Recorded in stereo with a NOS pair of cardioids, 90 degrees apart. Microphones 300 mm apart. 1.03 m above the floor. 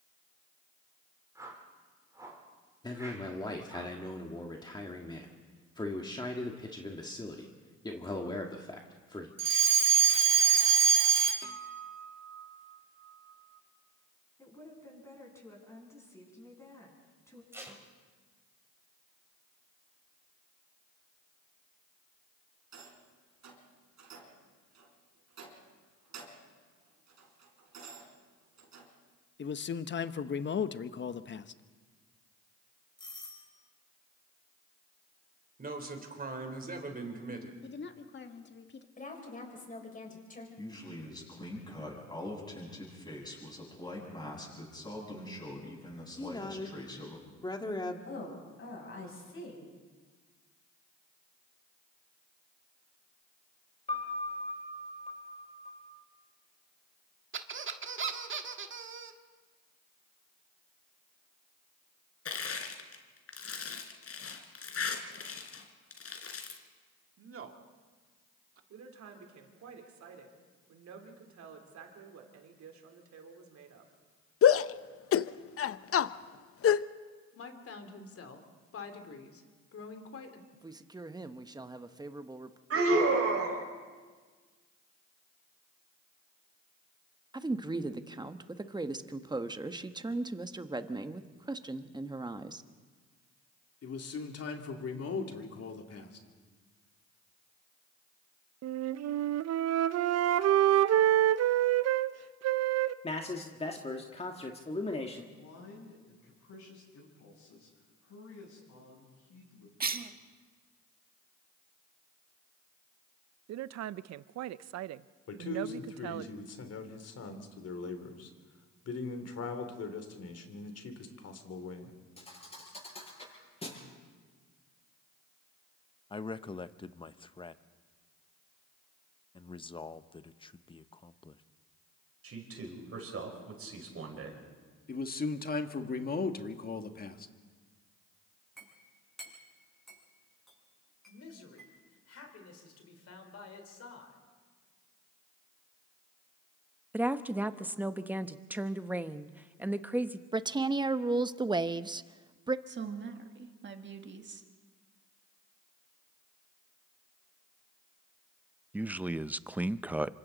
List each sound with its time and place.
1.4 s a whoosh: 10° right, 3.5 m
2.8 s a man speaking: 15° left, 1.7 m
9.4 s a fire alarm: 60° right, 4 m
11.4 s a guitar: 35° right, 1.3 m
14.4 s a woman speaking: 10° left, 8 m
17.5 s tape being pulled: 10° right, 4 m
22.7 s a rattle: 65° right, 4.5 m
29.4 s a man speaking: 40° left, 1.0 m
33.0 s a doorbell: 15° left, 6.5 m
35.6 s a man speaking: 30° right, 4 m
37.6 s a woman speaking: 40° left, 1.9 m
39.0 s a woman speaking: 25° left, 5.5 m
40.6 s a man speaking: 15° left, 8.5 m
46.2 s a woman speaking: 15° left, 2.5 m
48.0 s a woman speaking: 45° left, 8 m
53.9 s a piano: 20° left, 4 m
57.3 s a squeak: 40° right, 1.5 m
62.2 s crushing: 55° left, 2.5 m
67.2 s a man speaking: 45° right, 2 m
68.7 s a woman speaking: 70° right, 3.5 m
74.4 s a shout: 50° left, 0.8 m
77.3 s a woman speaking: 50° left, 3 m
80.5 s a man speaking: 15° right, 0.9 m
82.7 s a scream: 50° right, 5.5 m
87.3 s a woman speaking: 15° right, 1.1 m
93.8 s a man speaking: 55° left, 3 m
98.6 s a flute: 60° right, 0.6 m
103.0 s a man speaking: 20° left, 1.6 m
105.3 s a man speaking: 70° left, 8.5 m
109.8 s a cough: 30° right, 1.6 m
113.5 s a woman speaking: 65° right, 0.5 m
115.3 s a man speaking: 55° left, 3 m
122.2 s a thud: 20° left, 8.5 m
126.1 s a man speaking: 15° left, 0.7 m
132.2 s a man speaking: 50° right, 5 m
134.9 s a man speaking: 30° left, 1.4 m
138.6 s a clink: straight ahead, 8 m
141.1 s a man speaking: 55° left, 4 m
146.9 s a woman speaking: 5° right, 0.9 m
150.3 s a woman speaking: 15° right, 0.7 m
152.7 s a woman speaking: 40° right, 1.9 m
158.7 s a man speaking: 5° right, 0.5 m